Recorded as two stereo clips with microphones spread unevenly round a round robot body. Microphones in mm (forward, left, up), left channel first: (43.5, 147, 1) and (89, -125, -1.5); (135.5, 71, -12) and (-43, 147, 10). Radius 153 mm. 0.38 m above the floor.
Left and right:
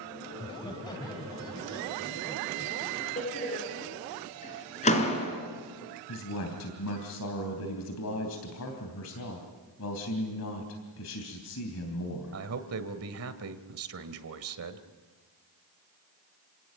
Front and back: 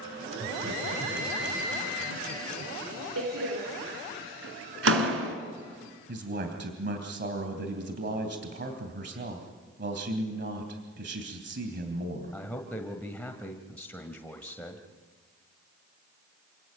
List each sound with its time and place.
0.3 s laughter: 165° left, 1.9 m; by 3.1 s straight behind, 5 m
3.2 s a door slam: 170° left, 3 m
6.1 s a man speaking: 135° left, 3 m
12.3 s a man speaking: 105° right, 1.8 m